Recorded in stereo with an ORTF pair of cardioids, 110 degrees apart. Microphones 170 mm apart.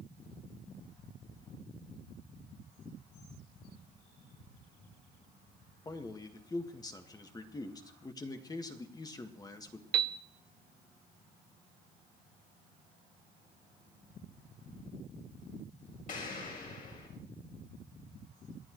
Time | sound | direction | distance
5.8 | a man speaking | 20° left | 1.7 m
9.9 | a piano | 65° right | 0.7 m
16.1 | an explosion | 50° left | 5 m